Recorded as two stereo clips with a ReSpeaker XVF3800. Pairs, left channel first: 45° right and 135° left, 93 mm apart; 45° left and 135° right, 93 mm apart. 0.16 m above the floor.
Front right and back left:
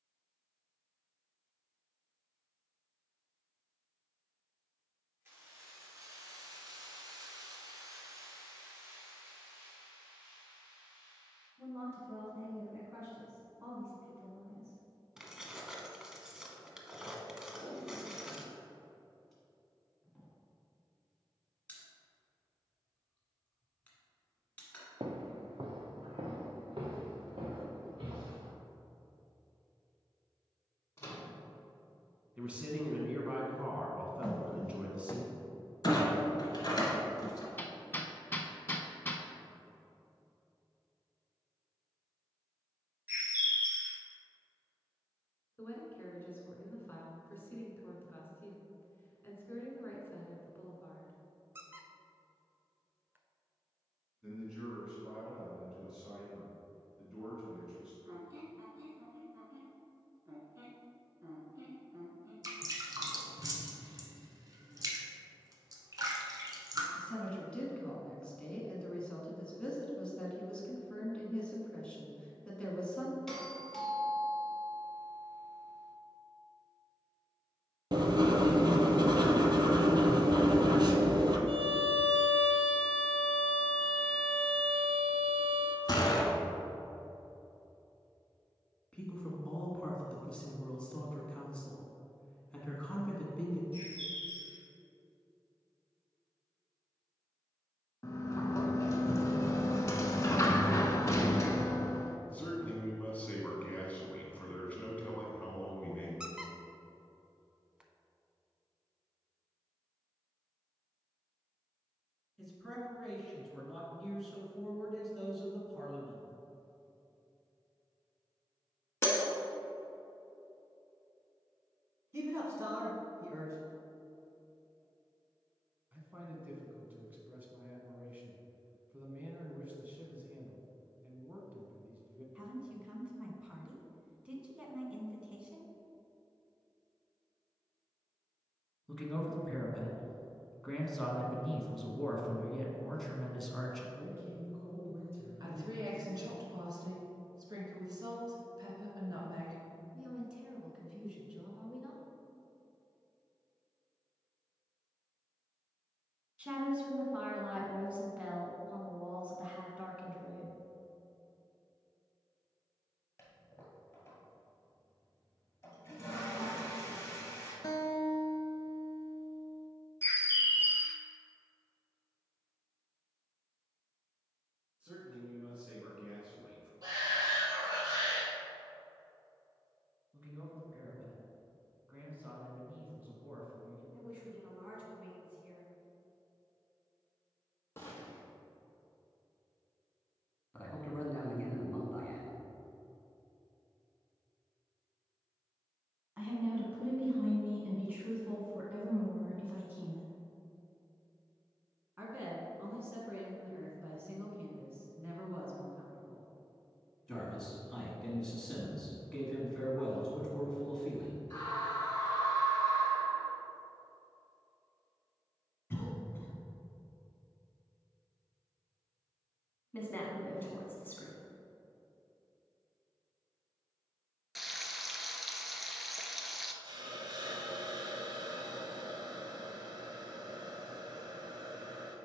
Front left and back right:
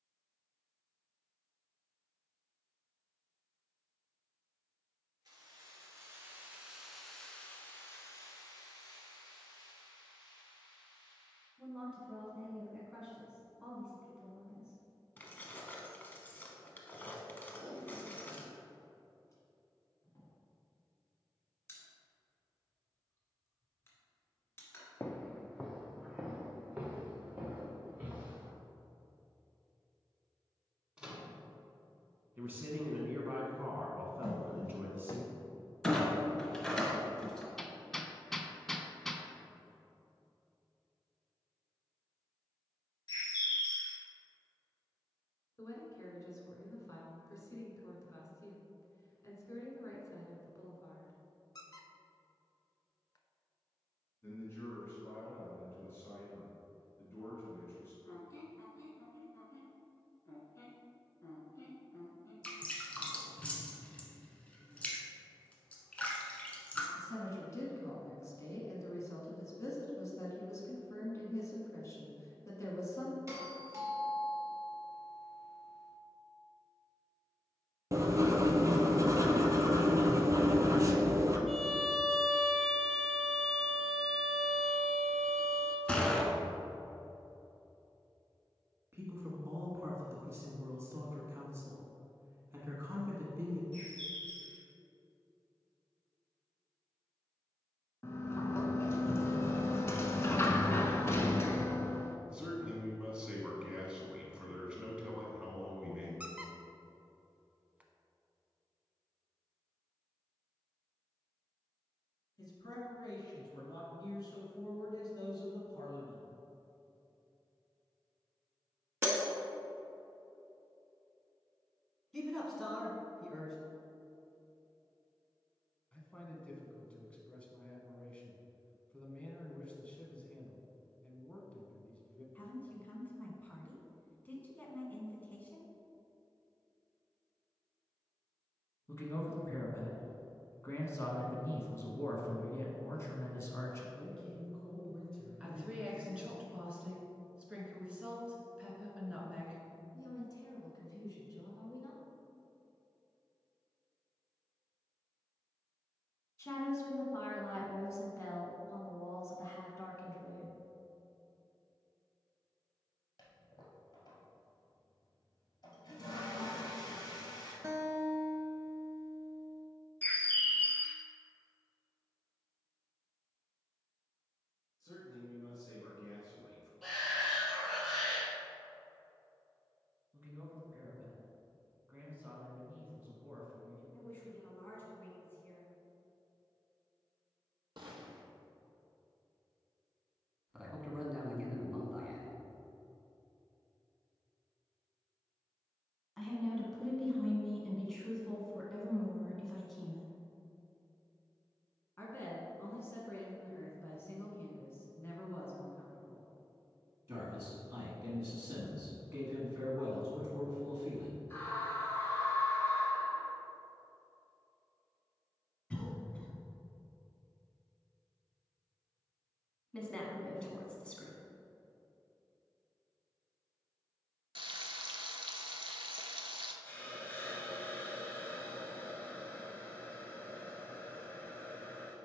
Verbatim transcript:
One locked valve failure that crushed us. All these people around us. They were sitting in a nearby car while Feldman enjoyed the scene. The wedding carriages were in the file, proceeding toward the Bastille, and skirting the right side of the boulevard. Then the jurors filed out into a side room, the door to which was The senator did call next day, and the result of his visit was that he was confirmed in his impression that there was some... People from all parts of the Gleason world sought her counsel, and her convent at Bingen... Certainly we must save our gasoline, for there is no telling how long we may... His preparations were not near so forward as those of the Parlement. Keep it up, Stoddard, he urged. I find it difficult to express my admiration for the manner in which the ship is handled and worked under these very... Haven't you come to my party? Didn't you get my invitation? Looking over the parapet, Graham saw that beneath was a wharf from a yet more tremendous arch. Then came the cold winter. Add three eggs and chopped parsley. Sprinkle with salt, pepper, and nutmeg. We are in terrible confusion, John, are we not? Shadows from the firelight rose and fell upon the walls of the half-darkened room. Certainly we must save our gasoline. Looking over the parapet, Graham saw that beneath was a wharf from a... I wish we had a large acquaintance here. I hope to run down again in a month, Diane. I have now to put it behind me and be truthful forevermore if I can. Our bed, only separated from the earth by a single canvas, never was more comfortable. Jarvis, Ike, and Missus Simmons gave him farewells which were full of feeling. Miss Knapp moved towards the screen.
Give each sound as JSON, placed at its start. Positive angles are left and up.
{"t": 5.2, "sound": "keys jangling", "azimuth_deg": -165, "distance_m": 1.5}
{"t": 11.6, "sound": "a woman speaking", "azimuth_deg": 150, "distance_m": 1.2}
{"t": 15.2, "sound": "keys jangling", "azimuth_deg": 65, "distance_m": 0.7}
{"t": 17.5, "sound": "tape being pulled", "azimuth_deg": 40, "distance_m": 1.8}
{"t": 21.7, "sound": "a pop", "azimuth_deg": 15, "distance_m": 1.6}
{"t": 25.0, "sound": "footsteps", "azimuth_deg": 110, "distance_m": 0.6}
{"t": 31.0, "sound": "a microwave", "azimuth_deg": -65, "distance_m": 1.3}
{"t": 32.4, "sound": "a man speaking", "azimuth_deg": -165, "distance_m": 1.1}
{"t": 34.2, "sound": "footsteps", "azimuth_deg": 35, "distance_m": 1.4}
{"t": 35.8, "sound": "a clunk", "azimuth_deg": -35, "distance_m": 1.4}
{"t": 37.6, "sound": "hammering", "azimuth_deg": -35, "distance_m": 0.5}
{"t": 43.1, "sound": "a bird", "azimuth_deg": 70, "distance_m": 1.3}
{"t": 45.6, "sound": "a woman speaking", "azimuth_deg": 10, "distance_m": 1.4}
{"t": 51.5, "sound": "a squeak", "azimuth_deg": 75, "distance_m": 0.5}
{"t": 54.2, "sound": "a man speaking", "azimuth_deg": 60, "distance_m": 1.7}
{"t": 58.0, "sound": "a squeak", "azimuth_deg": 90, "distance_m": 1.2}
{"t": 62.4, "sound": "dripping", "azimuth_deg": 115, "distance_m": 1.0}
{"t": 67.0, "sound": "a woman speaking", "azimuth_deg": 25, "distance_m": 1.2}
{"t": 73.3, "sound": "a doorbell", "azimuth_deg": -125, "distance_m": 1.7}
{"t": 77.9, "sound": "writing", "azimuth_deg": 170, "distance_m": 0.6}
{"t": 81.5, "sound": "a violin", "azimuth_deg": 135, "distance_m": 0.8}
{"t": 85.9, "sound": "a gunshot", "azimuth_deg": -30, "distance_m": 0.8}
{"t": 88.9, "sound": "a woman speaking", "azimuth_deg": -115, "distance_m": 1.3}
{"t": 93.7, "sound": "a bird", "azimuth_deg": 125, "distance_m": 1.5}
{"t": 98.0, "sound": "a sliding door", "azimuth_deg": -5, "distance_m": 0.5}
{"t": 102.3, "sound": "a man speaking", "azimuth_deg": -80, "distance_m": 1.3}
{"t": 106.2, "sound": "a squeak", "azimuth_deg": -170, "distance_m": 0.6}
{"t": 112.4, "sound": "a man speaking", "azimuth_deg": 45, "distance_m": 1.7}
{"t": 119.0, "sound": "breaking glass", "azimuth_deg": -90, "distance_m": 1.1}
{"t": 122.1, "sound": "a man speaking", "azimuth_deg": 130, "distance_m": 1.6}
{"t": 125.9, "sound": "a man speaking", "azimuth_deg": 100, "distance_m": 1.0}
{"t": 132.3, "sound": "a woman speaking", "azimuth_deg": 75, "distance_m": 1.1}
{"t": 138.9, "sound": "a man speaking", "azimuth_deg": 40, "distance_m": 1.2}
{"t": 143.9, "sound": "a man speaking", "azimuth_deg": 115, "distance_m": 1.4}
{"t": 145.4, "sound": "a woman speaking", "azimuth_deg": 150, "distance_m": 1.5}
{"t": 149.9, "sound": "a woman speaking", "azimuth_deg": 60, "distance_m": 1.5}
{"t": 156.4, "sound": "a woman speaking", "azimuth_deg": 70, "distance_m": 1.2}
{"t": 163.2, "sound": "a toilet flushing", "azimuth_deg": 15, "distance_m": 1.7}
{"t": 167.6, "sound": "a guitar", "azimuth_deg": -85, "distance_m": 0.6}
{"t": 170.0, "sound": "a bird", "azimuth_deg": -10, "distance_m": 0.7}
{"t": 174.8, "sound": "a man speaking", "azimuth_deg": 65, "distance_m": 1.7}
{"t": 176.8, "sound": "a shout", "azimuth_deg": 135, "distance_m": 1.4}
{"t": 180.1, "sound": "a man speaking", "azimuth_deg": -175, "distance_m": 1.5}
{"t": 183.9, "sound": "a woman speaking", "azimuth_deg": 80, "distance_m": 1.8}
{"t": 187.8, "sound": "a gunshot", "azimuth_deg": -105, "distance_m": 0.9}
{"t": 190.5, "sound": "a man speaking", "azimuth_deg": -70, "distance_m": 1.2}
{"t": 196.2, "sound": "a woman speaking", "azimuth_deg": 130, "distance_m": 1.0}
{"t": 202.0, "sound": "a woman speaking", "azimuth_deg": 90, "distance_m": 1.4}
{"t": 207.1, "sound": "a man speaking", "azimuth_deg": -125, "distance_m": 1.5}
{"t": 211.3, "sound": "a scream", "azimuth_deg": 10, "distance_m": 1.5}
{"t": 215.7, "sound": "a cough", "azimuth_deg": -15, "distance_m": 1.1}
{"t": 219.7, "sound": "a woman speaking", "azimuth_deg": -15, "distance_m": 1.2}
{"t": 224.3, "sound": "frying", "azimuth_deg": -135, "distance_m": 0.5}
{"t": 226.6, "sound": "a hiss", "azimuth_deg": 110, "distance_m": 0.8}